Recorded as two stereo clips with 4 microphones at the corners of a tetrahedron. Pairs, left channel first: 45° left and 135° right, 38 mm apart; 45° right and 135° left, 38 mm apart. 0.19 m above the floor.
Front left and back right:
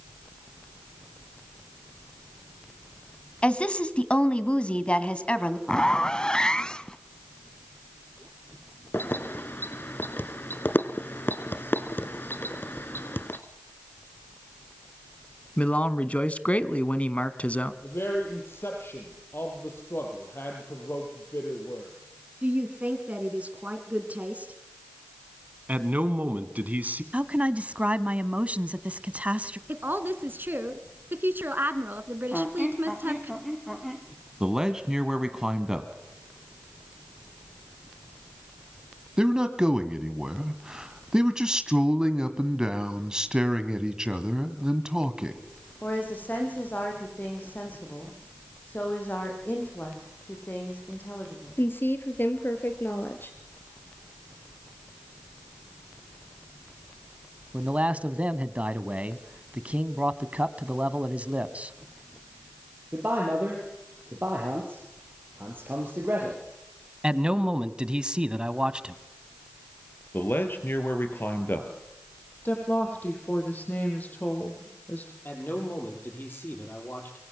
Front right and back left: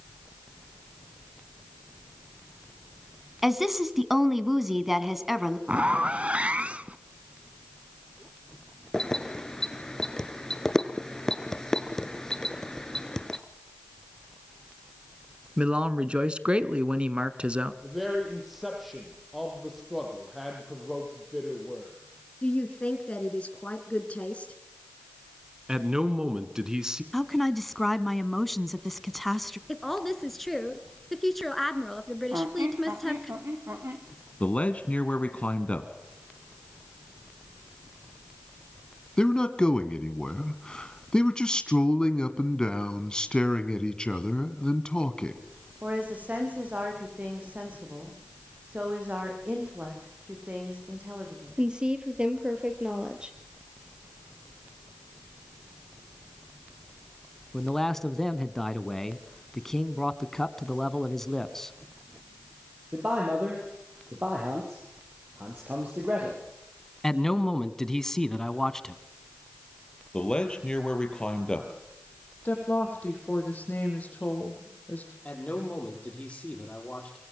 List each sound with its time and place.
3.4 s a woman speaking: 55° left, 1.8 m
5.7 s a zipper: 105° left, 0.8 m
8.9 s keys jangling: 30° left, 1.5 m
15.6 s a man speaking: 85° left, 1.4 m
17.8 s a man speaking: 50° left, 5.5 m
22.4 s a woman speaking: 90° right, 2.5 m
25.7 s a man speaking: 155° right, 2.5 m
27.1 s a woman speaking: 125° right, 1.2 m
29.7 s a woman speaking: 130° right, 2 m
32.3 s a squeak: 140° left, 3.5 m
34.4 s a man speaking: 65° right, 1.3 m
39.2 s a man speaking: 85° right, 1.5 m
45.8 s a woman speaking: 90° left, 9 m
51.6 s a woman speaking: 70° left, 3.5 m
57.5 s a man speaking: 115° right, 1.3 m
62.9 s a man speaking: 175° right, 7 m
67.0 s a man speaking: 105° right, 1.1 m
70.1 s a man speaking: 20° left, 4 m
72.5 s a woman speaking: straight ahead, 6.5 m
75.2 s a man speaking: 10° left, 8 m